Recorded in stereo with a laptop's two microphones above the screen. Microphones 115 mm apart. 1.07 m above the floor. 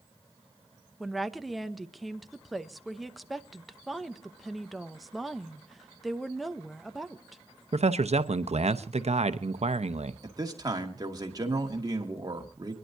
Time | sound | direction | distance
1.0 | a woman speaking | centre (ahead or behind) | 0.7 m
7.7 | a man speaking | 75° right (ahead or behind) | 0.9 m
10.2 | a man speaking | 35° right (ahead or behind) | 2 m